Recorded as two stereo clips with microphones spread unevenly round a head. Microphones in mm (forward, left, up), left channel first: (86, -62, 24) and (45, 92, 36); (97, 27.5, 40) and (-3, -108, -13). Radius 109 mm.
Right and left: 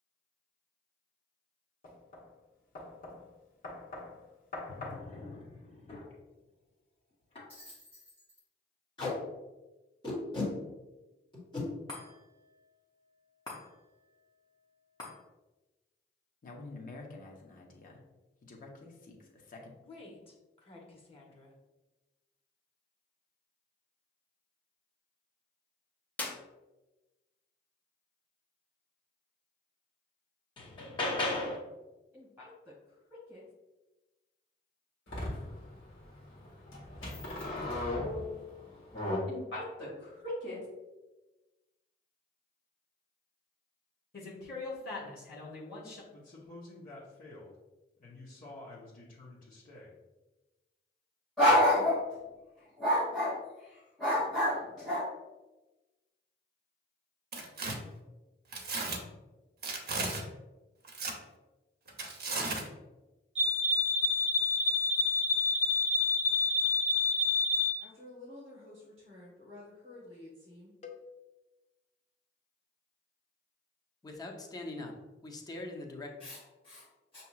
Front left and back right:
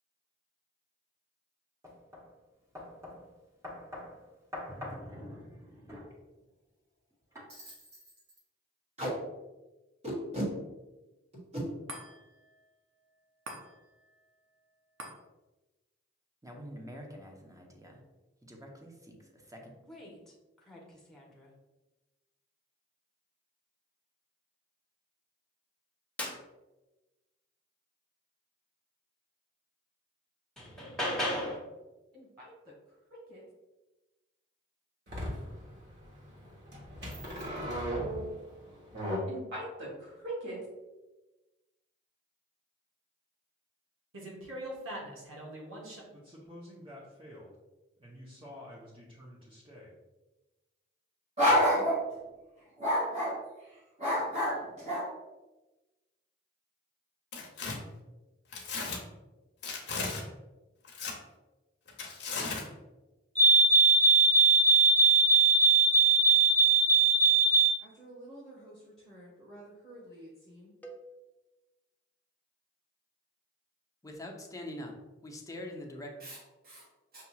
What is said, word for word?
Now when an American has an idea, he directly seeks a second... Wait, cried Cassandra. Invite the crickets? Invite the crickets? His imperial fatness had only one shot. But supposing that failed, and you saw I was determined to stay. After a little, their host returned, but rather hurriedly, it seemed. Without standing up, we stared in the direction.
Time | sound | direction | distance
1.8 | knocking | 45° right | 1.1 m
4.7 | a drawer | 40° right | 1.3 m
7.5 | a bell | 155° right | 1.0 m
9.0 | tape being pulled | 90° right | 1.4 m
11.9 | a chime | 150° right | 0.7 m
16.4 | a man speaking | 45° right | 0.8 m
19.8 | a woman speaking | 25° right | 1.1 m
26.2 | a clap | 5° left | 0.5 m
30.6 | hammering | 15° right | 1.0 m
32.1 | a woman speaking | 175° right | 1.6 m
35.1 | a door slam | 100° right | 1.5 m
39.3 | a woman speaking | 115° right | 1.9 m
44.1 | a man speaking | 125° right | 1.2 m
46.1 | a man speaking | 55° right | 0.8 m
51.4 | a dog barking | 170° right | 1.2 m
57.3 | tearing paper | 85° left | 0.7 m
63.4 | a fire alarm | 170° right | 1.9 m
67.8 | a woman speaking | 160° left | 0.8 m
70.8 | a cowbell | 25° right | 0.6 m
74.0 | a man speaking | 5° right | 0.7 m
76.2 | writing | 120° right | 1.0 m